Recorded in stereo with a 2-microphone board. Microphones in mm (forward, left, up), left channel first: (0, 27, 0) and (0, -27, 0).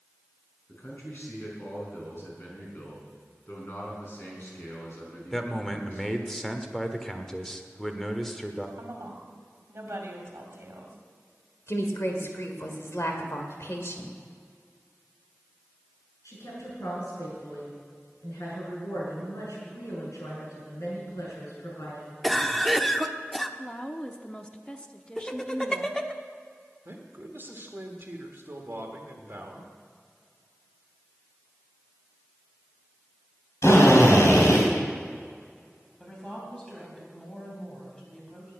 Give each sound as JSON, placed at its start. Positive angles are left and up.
{"t": 0.7, "sound": "a man speaking", "side_deg": 40, "distance_m": 4.5}
{"t": 5.3, "sound": "a man speaking", "side_deg": 5, "distance_m": 1.2}
{"t": 8.8, "sound": "a woman speaking", "side_deg": -50, "distance_m": 2.5}
{"t": 11.7, "sound": "a woman speaking", "side_deg": 55, "distance_m": 1.8}
{"t": 16.2, "sound": "a woman speaking", "side_deg": 70, "distance_m": 6.5}
{"t": 22.2, "sound": "a cough", "side_deg": 5, "distance_m": 0.8}
{"t": 23.6, "sound": "a woman speaking", "side_deg": 20, "distance_m": 0.8}
{"t": 25.2, "sound": "laughter", "side_deg": 15, "distance_m": 1.0}
{"t": 26.9, "sound": "a man speaking", "side_deg": -45, "distance_m": 1.7}
{"t": 33.6, "sound": "a drill", "side_deg": 75, "distance_m": 3.0}
{"t": 36.0, "sound": "a woman speaking", "side_deg": 15, "distance_m": 3.5}